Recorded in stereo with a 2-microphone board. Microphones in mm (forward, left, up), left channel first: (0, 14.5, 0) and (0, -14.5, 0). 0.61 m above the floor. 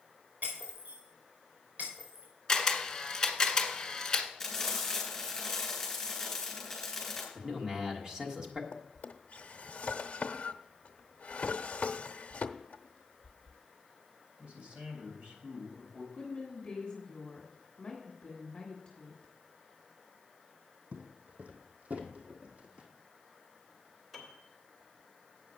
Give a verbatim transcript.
No matter, senseless per- Missus Sanders, who? Goodman Days of Yore. Might have been invited to it.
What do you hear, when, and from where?
0.4 s breaking glass: 75° right (ahead or behind), 4 m
2.5 s a camera shutter: 20° left (ahead or behind), 1.4 m
4.4 s frying: 10° left (ahead or behind), 3.5 m
7.3 s a man speaking: 20° right (ahead or behind), 1.6 m
8.7 s a drawer: 60° left (ahead or behind), 0.7 m
14.4 s a man speaking: 40° right (ahead or behind), 3.5 m
16.1 s a woman speaking: 30° left (ahead or behind), 1.7 m
20.9 s footsteps: 65° right (ahead or behind), 1.5 m; by 22.9 s 40° right (ahead or behind), 1.7 m
24.1 s a piano: 5° right (ahead or behind), 2.5 m